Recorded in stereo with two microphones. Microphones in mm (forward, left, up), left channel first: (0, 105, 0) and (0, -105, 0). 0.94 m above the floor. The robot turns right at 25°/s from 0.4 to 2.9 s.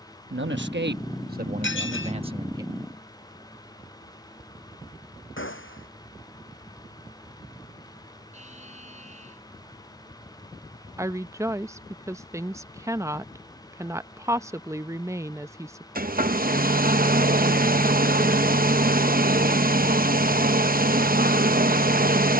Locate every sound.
0.3 s a man speaking: 75° right; by 2.6 s 20° right
1.6 s dishes clattering: 70° left (ahead or behind); by 2.1 s 85° left
5.4 s a gunshot: 80° left
8.3 s a buzzer: 35° right (ahead or behind)
11.0 s a woman speaking: 15° right (ahead or behind)
15.9 s a hair dryer: 45° right (ahead or behind)